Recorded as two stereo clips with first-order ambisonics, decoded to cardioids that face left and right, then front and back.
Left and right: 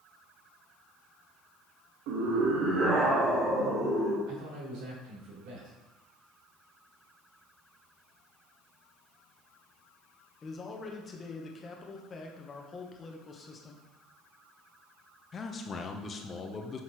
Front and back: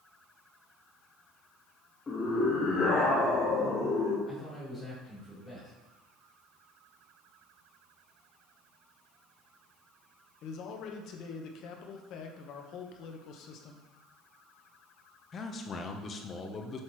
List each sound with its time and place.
2.1 s a scream: 70° right, 1.2 m; by 4.2 s 25° right, 2.5 m
4.3 s a man speaking: 80° right, 3 m
10.4 s a man speaking: 25° left, 1.0 m
15.3 s a man speaking: 40° left, 0.7 m